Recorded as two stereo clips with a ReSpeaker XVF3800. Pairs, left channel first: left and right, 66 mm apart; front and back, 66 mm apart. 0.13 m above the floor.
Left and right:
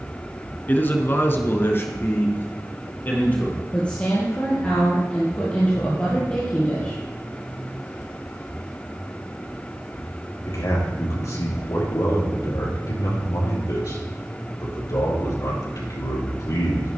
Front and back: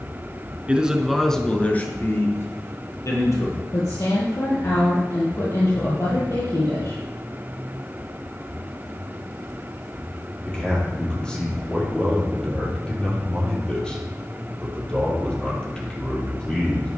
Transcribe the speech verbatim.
It is advisable there should be an interim. Put sand for an hour and put into a buttered baking dish. The cat, who could see quite well in the dark, did not mind this, but the dog was not particularly pleased.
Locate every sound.
0.7 s a man speaking: 125° left, 1.3 m; by 3.6 s 30° left, 3 m
3.7 s a woman speaking: 20° left, 3 m
10.5 s a man speaking: 75° left, 4 m